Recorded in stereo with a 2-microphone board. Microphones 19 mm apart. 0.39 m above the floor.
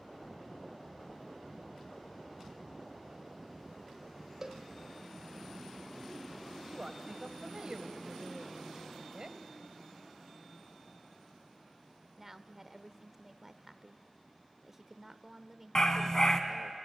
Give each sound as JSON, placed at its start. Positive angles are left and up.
{"t": 4.4, "sound": "a cowbell", "side_deg": -30, "distance_m": 1.5}
{"t": 6.7, "sound": "a woman speaking", "side_deg": -40, "distance_m": 1.9}
{"t": 12.2, "sound": "a woman speaking", "side_deg": -15, "distance_m": 0.8}
{"t": 15.8, "sound": "a dog barking", "side_deg": 30, "distance_m": 1.5}